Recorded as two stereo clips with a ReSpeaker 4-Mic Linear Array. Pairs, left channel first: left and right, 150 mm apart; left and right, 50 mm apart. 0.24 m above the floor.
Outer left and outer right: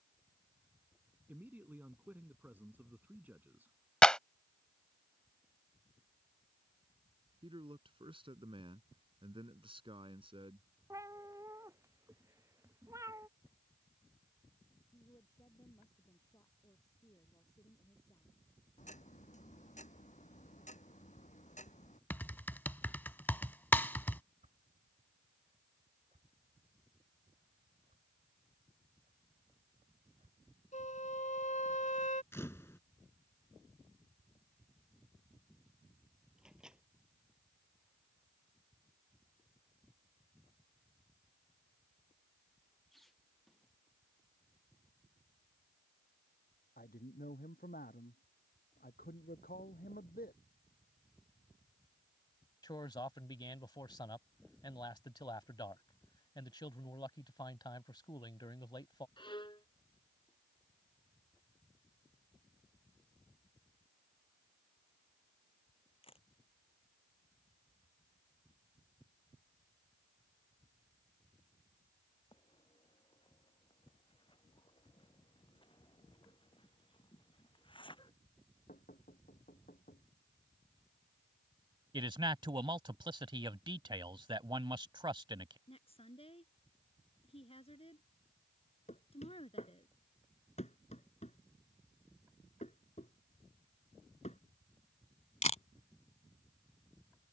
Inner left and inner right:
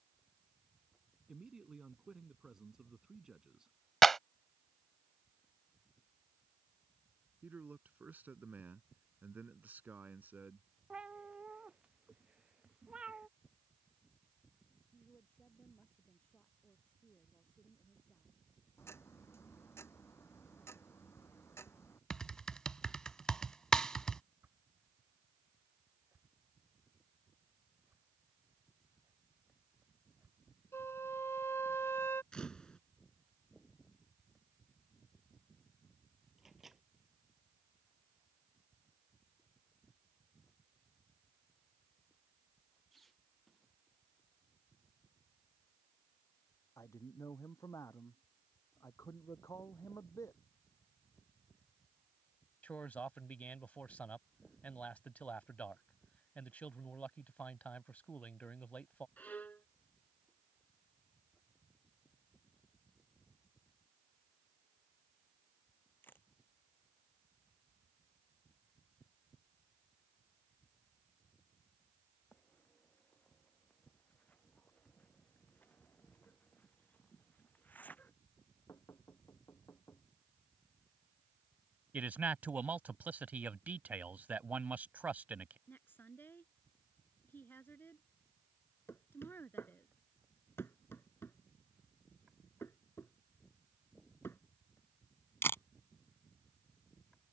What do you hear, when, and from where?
1.3 s a man speaking: 10° right (ahead or behind)
4.0 s a clap: 5° left (ahead or behind)
7.4 s a man speaking: 35° right (ahead or behind)
10.9 s a cat meowing: 20° right (ahead or behind)
14.9 s a woman speaking: 25° left (ahead or behind)
18.8 s ticking: 55° left (ahead or behind)
22.1 s typing on a keyboard: 15° left (ahead or behind)
24.4 s a whoosh: 45° right (ahead or behind)
30.7 s a flute: 55° left (ahead or behind)
32.3 s a camera shutter: 15° left (ahead or behind)
36.4 s a microwave: 5° right (ahead or behind)
42.9 s a squeak: centre (ahead or behind)
46.8 s a man speaking: 85° left
52.6 s a man speaking: 30° left (ahead or behind)
59.2 s a violin: 30° left (ahead or behind)
66.0 s a camera shutter: 40° left (ahead or behind)
72.3 s a bird: 35° left (ahead or behind)
78.7 s knocking: 70° left (ahead or behind)
81.9 s a man speaking: 35° right (ahead or behind)
85.7 s a woman speaking: 40° left (ahead or behind)
88.9 s knocking: 50° left (ahead or behind)
95.4 s a camera shutter: 50° left (ahead or behind)